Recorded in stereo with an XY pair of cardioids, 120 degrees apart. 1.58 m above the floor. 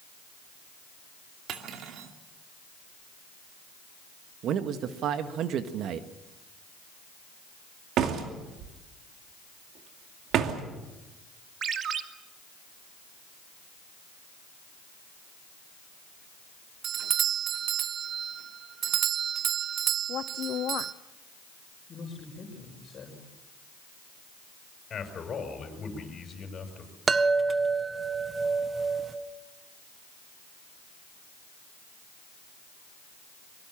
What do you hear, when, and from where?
1.5 s cutlery clinking: 70° right, 2.5 m
4.4 s a man speaking: 65° right, 1.8 m
8.0 s a door slam: 65° right, 2.5 m
11.6 s a ringtone: 50° right, 1.9 m
16.8 s a doorbell: 60° right, 0.8 m
20.1 s a woman speaking: 65° left, 0.6 m
21.9 s a man speaking: 40° left, 6 m
24.9 s a man speaking: 40° left, 7 m
27.1 s a chime: 30° right, 1.3 m